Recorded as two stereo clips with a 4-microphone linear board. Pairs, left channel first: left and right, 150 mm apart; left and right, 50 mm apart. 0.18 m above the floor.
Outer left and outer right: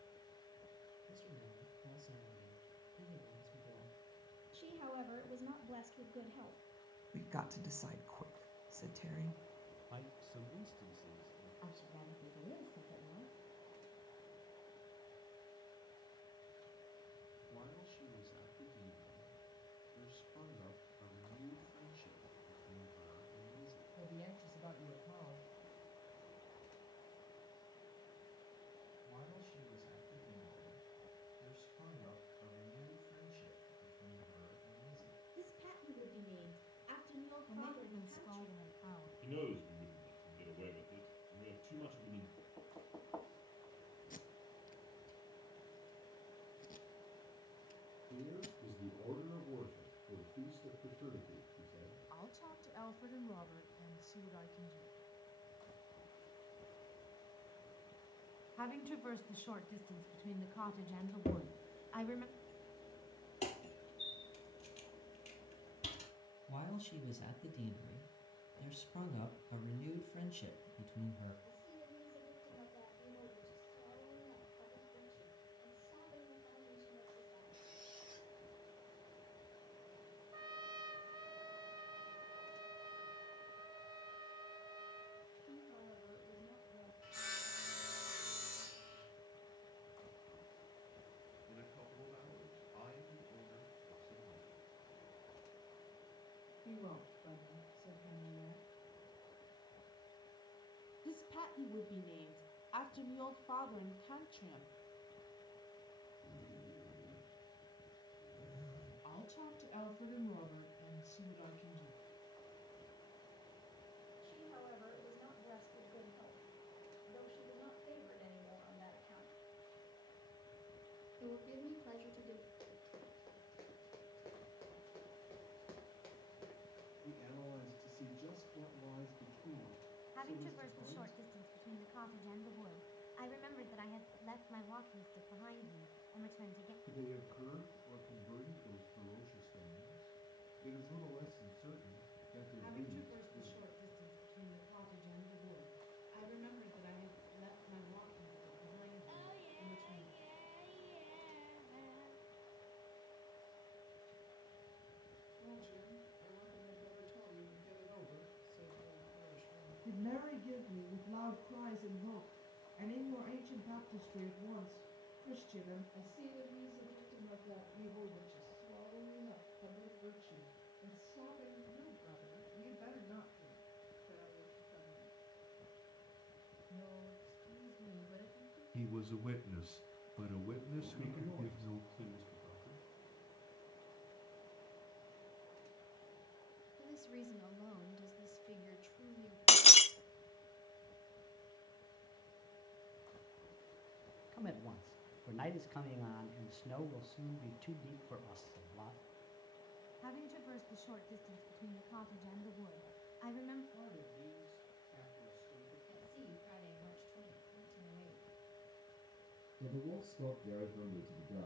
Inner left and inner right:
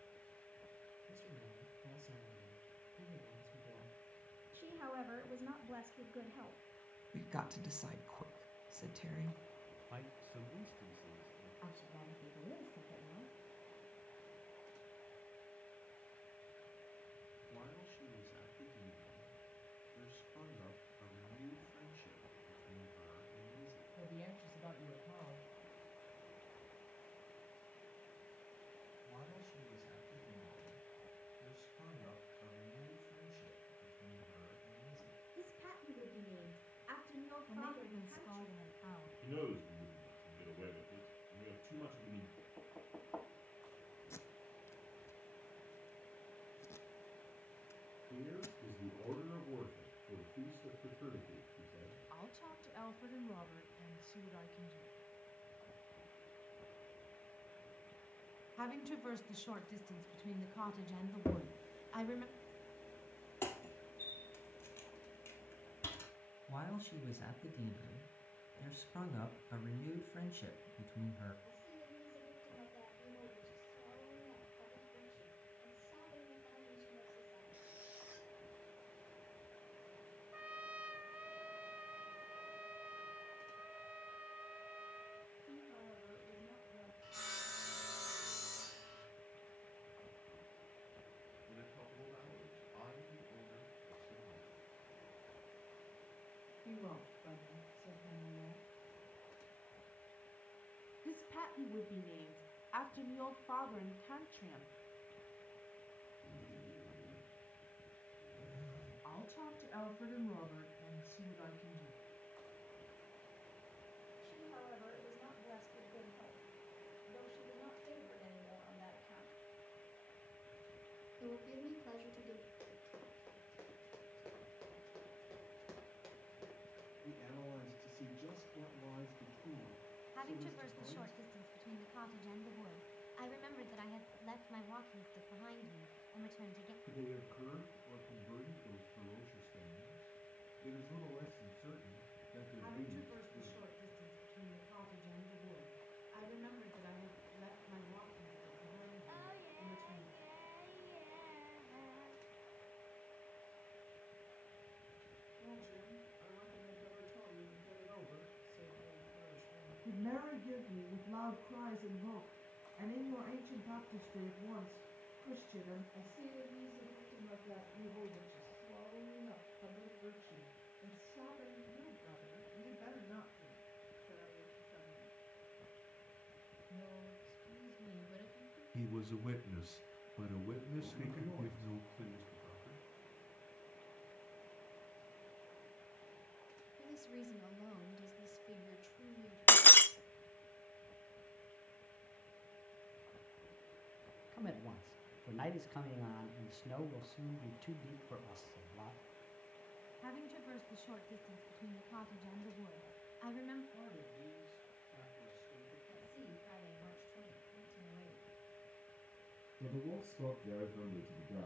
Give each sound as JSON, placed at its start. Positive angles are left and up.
{"t": 1.1, "sound": "a man speaking", "side_deg": -60, "distance_m": 3.0}
{"t": 4.5, "sound": "a woman speaking", "side_deg": -45, "distance_m": 1.7}
{"t": 7.1, "sound": "a woman speaking", "side_deg": -20, "distance_m": 1.1}
{"t": 9.9, "sound": "a man speaking", "side_deg": -30, "distance_m": 1.2}
{"t": 11.6, "sound": "a woman speaking", "side_deg": 30, "distance_m": 1.2}
{"t": 17.5, "sound": "a man speaking", "side_deg": 30, "distance_m": 2.0}
{"t": 24.0, "sound": "a woman speaking", "side_deg": 25, "distance_m": 1.8}
{"t": 29.1, "sound": "a man speaking", "side_deg": 5, "distance_m": 7.5}
{"t": 35.4, "sound": "a woman speaking", "side_deg": -45, "distance_m": 3.0}
{"t": 37.5, "sound": "a woman speaking", "side_deg": 30, "distance_m": 1.2}
{"t": 39.2, "sound": "a man speaking", "side_deg": -45, "distance_m": 3.5}
{"t": 42.4, "sound": "knocking", "side_deg": 0, "distance_m": 1.3}
{"t": 44.1, "sound": "tape being pulled", "side_deg": 65, "distance_m": 0.8}
{"t": 48.1, "sound": "a man speaking", "side_deg": -45, "distance_m": 3.5}
{"t": 52.1, "sound": "a woman speaking", "side_deg": 20, "distance_m": 1.0}
{"t": 58.6, "sound": "a woman speaking", "side_deg": 10, "distance_m": 1.3}
{"t": 61.2, "sound": "a crack", "side_deg": 50, "distance_m": 2.0}
{"t": 66.5, "sound": "a man speaking", "side_deg": 50, "distance_m": 1.8}
{"t": 71.4, "sound": "a woman speaking", "side_deg": 15, "distance_m": 6.5}
{"t": 77.5, "sound": "a squeak", "side_deg": -30, "distance_m": 2.5}
{"t": 80.3, "sound": "a trumpet", "side_deg": -30, "distance_m": 0.7}
{"t": 85.4, "sound": "a woman speaking", "side_deg": 30, "distance_m": 3.5}
{"t": 87.0, "sound": "sawing", "side_deg": -5, "distance_m": 4.5}
{"t": 91.5, "sound": "a man speaking", "side_deg": 5, "distance_m": 3.0}
{"t": 96.7, "sound": "a woman speaking", "side_deg": 30, "distance_m": 4.0}
{"t": 101.0, "sound": "a woman speaking", "side_deg": 35, "distance_m": 1.3}
{"t": 106.2, "sound": "a zipper", "side_deg": 25, "distance_m": 6.0}
{"t": 109.0, "sound": "a woman speaking", "side_deg": 50, "distance_m": 2.0}
{"t": 114.2, "sound": "a woman speaking", "side_deg": -5, "distance_m": 6.0}
{"t": 121.2, "sound": "a woman speaking", "side_deg": -15, "distance_m": 4.0}
{"t": 122.6, "sound": "running footsteps", "side_deg": 30, "distance_m": 4.0}
{"t": 127.0, "sound": "a man speaking", "side_deg": 20, "distance_m": 6.0}
{"t": 130.2, "sound": "a woman speaking", "side_deg": 15, "distance_m": 1.0}
{"t": 136.8, "sound": "a man speaking", "side_deg": 30, "distance_m": 1.3}
{"t": 142.6, "sound": "a woman speaking", "side_deg": -65, "distance_m": 3.5}
{"t": 149.1, "sound": "singing", "side_deg": -50, "distance_m": 1.0}
{"t": 155.4, "sound": "a woman speaking", "side_deg": -65, "distance_m": 3.5}
{"t": 159.8, "sound": "a woman speaking", "side_deg": -50, "distance_m": 2.0}
{"t": 165.9, "sound": "a woman speaking", "side_deg": -45, "distance_m": 3.0}
{"t": 171.7, "sound": "a woman speaking", "side_deg": 10, "distance_m": 5.5}
{"t": 176.7, "sound": "a woman speaking", "side_deg": 15, "distance_m": 1.6}
{"t": 178.7, "sound": "a man speaking", "side_deg": -5, "distance_m": 1.3}
{"t": 180.8, "sound": "a man speaking", "side_deg": -40, "distance_m": 1.7}
{"t": 186.8, "sound": "a woman speaking", "side_deg": -5, "distance_m": 1.1}
{"t": 189.5, "sound": "breaking glass", "side_deg": 45, "distance_m": 0.5}
{"t": 194.3, "sound": "a man speaking", "side_deg": 5, "distance_m": 1.1}
{"t": 200.0, "sound": "a woman speaking", "side_deg": 20, "distance_m": 1.0}
{"t": 203.7, "sound": "a man speaking", "side_deg": 15, "distance_m": 5.0}
{"t": 205.9, "sound": "a woman speaking", "side_deg": 40, "distance_m": 5.0}
{"t": 209.6, "sound": "a man speaking", "side_deg": -70, "distance_m": 2.5}